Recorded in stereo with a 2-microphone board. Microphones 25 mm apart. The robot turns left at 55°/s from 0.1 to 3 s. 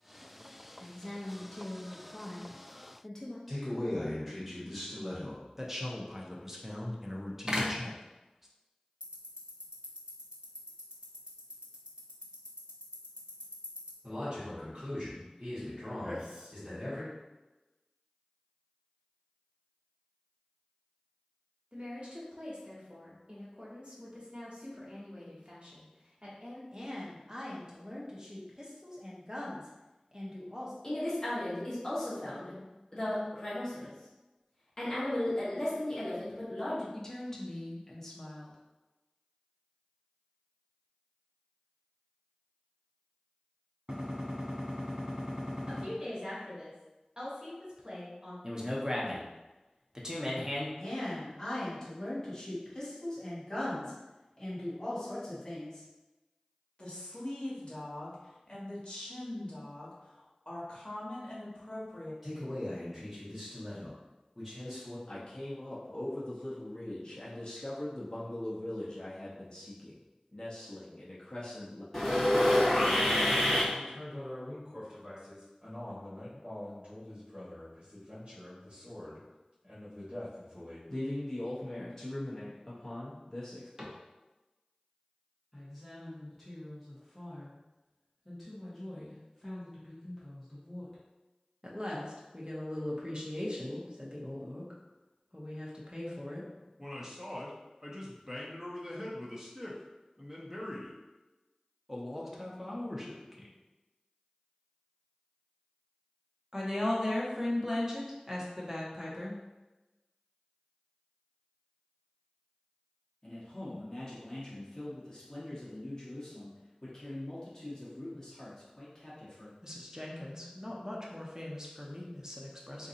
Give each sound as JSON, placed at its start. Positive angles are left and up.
{"t": 0.8, "sound": "a woman speaking", "azimuth_deg": 160, "distance_m": 0.7}
{"t": 3.5, "sound": "a man speaking", "side_deg": 0, "distance_m": 1.0}
{"t": 5.6, "sound": "a man speaking", "side_deg": -15, "distance_m": 0.5}
{"t": 7.5, "sound": "a door slam", "side_deg": -30, "distance_m": 0.6}
{"t": 9.0, "sound": "ticking", "side_deg": -50, "distance_m": 0.8}
{"t": 14.0, "sound": "a man speaking", "side_deg": -45, "distance_m": 1.7}
{"t": 16.0, "sound": "a man speaking", "side_deg": -40, "distance_m": 1.6}
{"t": 21.7, "sound": "a woman speaking", "side_deg": -50, "distance_m": 1.1}
{"t": 26.7, "sound": "a woman speaking", "side_deg": -30, "distance_m": 0.8}
{"t": 30.8, "sound": "a woman speaking", "side_deg": 25, "distance_m": 1.3}
{"t": 36.9, "sound": "a woman speaking", "side_deg": 20, "distance_m": 0.7}
{"t": 43.9, "sound": "a gunshot", "side_deg": -35, "distance_m": 1.6}
{"t": 45.7, "sound": "a woman speaking", "side_deg": -35, "distance_m": 1.4}
{"t": 48.4, "sound": "a man speaking", "side_deg": -25, "distance_m": 0.7}
{"t": 50.8, "sound": "a woman speaking", "side_deg": 25, "distance_m": 1.9}
{"t": 56.8, "sound": "a woman speaking", "side_deg": 40, "distance_m": 1.0}
{"t": 62.2, "sound": "a man speaking", "side_deg": -5, "distance_m": 1.2}
{"t": 65.1, "sound": "a man speaking", "side_deg": 35, "distance_m": 0.8}
{"t": 71.9, "sound": "sawing", "side_deg": 10, "distance_m": 1.7}
{"t": 73.7, "sound": "a man speaking", "side_deg": -35, "distance_m": 2.0}
{"t": 75.6, "sound": "a man speaking", "side_deg": -45, "distance_m": 1.4}
{"t": 80.9, "sound": "a man speaking", "side_deg": 20, "distance_m": 0.9}
{"t": 83.8, "sound": "a cupboard door", "side_deg": -25, "distance_m": 0.6}
{"t": 85.5, "sound": "a woman speaking", "side_deg": 5, "distance_m": 1.0}
{"t": 91.6, "sound": "a woman speaking", "side_deg": -45, "distance_m": 0.6}
{"t": 96.8, "sound": "a man speaking", "side_deg": -25, "distance_m": 0.6}
{"t": 101.9, "sound": "a man speaking", "side_deg": -10, "distance_m": 0.6}
{"t": 106.5, "sound": "a woman speaking", "side_deg": -20, "distance_m": 0.8}
{"t": 113.2, "sound": "a man speaking", "side_deg": 30, "distance_m": 1.1}
{"t": 119.6, "sound": "a woman speaking", "side_deg": -25, "distance_m": 0.6}